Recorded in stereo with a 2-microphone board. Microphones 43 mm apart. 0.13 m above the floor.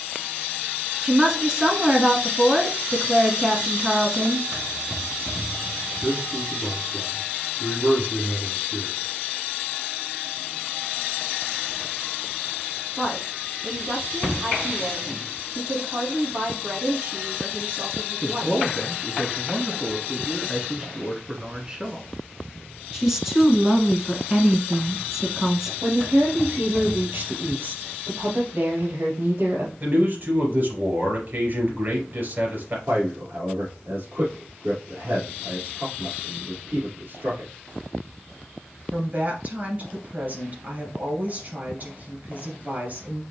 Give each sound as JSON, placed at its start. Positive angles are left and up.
{"t": 1.0, "sound": "a woman speaking", "side_deg": -15, "distance_m": 1.2}
{"t": 6.0, "sound": "a man speaking", "side_deg": -60, "distance_m": 3.5}
{"t": 13.0, "sound": "a woman speaking", "side_deg": -60, "distance_m": 3.5}
{"t": 18.2, "sound": "a man speaking", "side_deg": -15, "distance_m": 1.1}
{"t": 22.9, "sound": "a woman speaking", "side_deg": -10, "distance_m": 1.1}
{"t": 25.8, "sound": "a woman speaking", "side_deg": -60, "distance_m": 3.0}
{"t": 29.8, "sound": "a man speaking", "side_deg": -50, "distance_m": 2.5}
{"t": 32.9, "sound": "a man speaking", "side_deg": -65, "distance_m": 2.5}
{"t": 38.9, "sound": "a woman speaking", "side_deg": -40, "distance_m": 2.5}